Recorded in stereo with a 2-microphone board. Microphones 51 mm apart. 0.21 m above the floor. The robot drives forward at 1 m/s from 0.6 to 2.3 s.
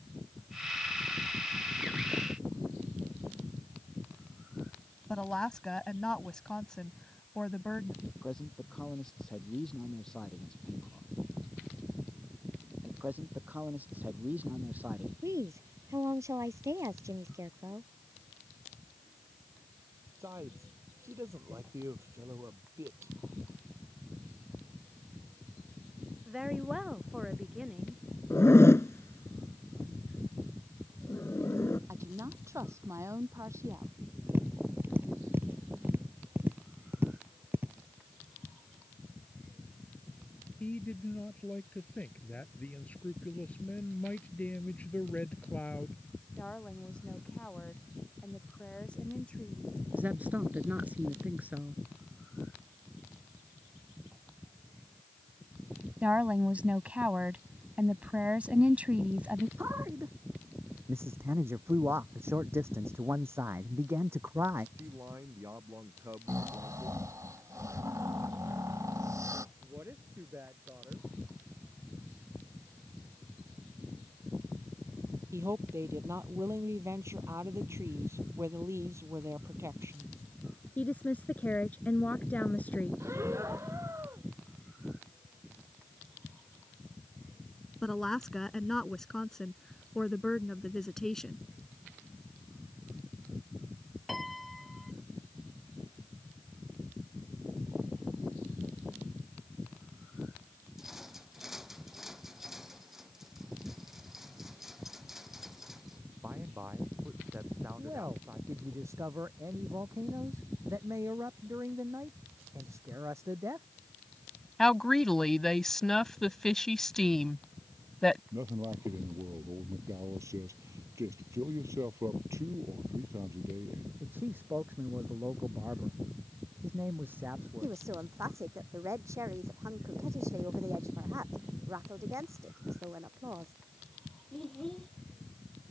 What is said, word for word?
But Alaska and not Wisconsin bore the burden. At present, the colonists had reason on their side against Pencroft. At present, the colonists had reason on their side against... Please, how long shall I stay? Asked Jimmy Scarecrow. Besides, he doesn't like the old fellow a bit. Very well, for a beginning. I do not trust my own partiality. He did not like to think that the unscrupulous men might damage the Red Cloud. Darling was no coward, and the prayers and entreaties... Zeb Stump did not seem to think so. Darling was no coward, and the prayers and entreaties of his... Hide! Missus Tanager flew off a short distance to one side and began to cry. He lined the oblong tub with blankets. What is too bad, daughter? He hoped they did not willingly venture out of the trees where the leaves were their protection. He dismissed the carriage and walked down the street. But Alaska and not Wisconsin bore the burden of the visitation. By and by, footsteps sounded well, outside. Did you discover any volcanoes that may erupt during the night and scare us to death? How greedily they snuff the fishy steam. That nothing like it in the world, old McDowell says. Just fill yourself up two or three times a day. The chief spokesman was the local barber. His name was Sapsworth. He was so emphatic that the red cherries that hung coquettishly over the edge of her hat rattled against it as though in applause.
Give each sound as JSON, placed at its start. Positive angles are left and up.
{"t": 5.1, "sound": "a woman speaking", "side_deg": 15}
{"t": 8.0, "sound": "a man speaking", "side_deg": 10}
{"t": 12.8, "sound": "a man speaking", "side_deg": -35}
{"t": 15.2, "sound": "a woman speaking", "side_deg": -75}
{"t": 20.2, "sound": "a man speaking", "side_deg": -70}
{"t": 26.3, "sound": "a woman speaking", "side_deg": -10}
{"t": 28.3, "sound": "a zipper", "side_deg": 60}
{"t": 31.9, "sound": "a woman speaking", "side_deg": -65}
{"t": 34.3, "sound": "tapping", "side_deg": -45}
{"t": 40.6, "sound": "a man speaking", "side_deg": 30}
{"t": 46.4, "sound": "a woman speaking", "side_deg": 20}
{"t": 49.9, "sound": "a woman speaking", "side_deg": -30}
{"t": 56.0, "sound": "a woman speaking", "side_deg": -30}
{"t": 59.6, "sound": "a man speaking", "side_deg": -55}
{"t": 64.8, "sound": "a man speaking", "side_deg": -65}
{"t": 66.3, "sound": "snoring", "side_deg": -80}
{"t": 69.6, "sound": "a woman speaking", "side_deg": -50}
{"t": 75.3, "sound": "a woman speaking", "side_deg": -65}
{"t": 80.8, "sound": "a woman speaking", "side_deg": 30}
{"t": 83.0, "sound": "breathing", "side_deg": -65}
{"t": 87.8, "sound": "a woman speaking", "side_deg": 10}
{"t": 94.1, "sound": "a piano", "side_deg": 0}
{"t": 100.8, "sound": "a rattle", "side_deg": -5}
{"t": 106.2, "sound": "a man speaking", "side_deg": -40}
{"t": 107.8, "sound": "a man speaking", "side_deg": -70}
{"t": 114.6, "sound": "a woman speaking", "side_deg": 10}
{"t": 118.3, "sound": "a man speaking", "side_deg": -75}
{"t": 124.0, "sound": "a man speaking", "side_deg": -40}
{"t": 127.6, "sound": "a woman speaking", "side_deg": -70}
{"t": 134.3, "sound": "a child speaking", "side_deg": 15}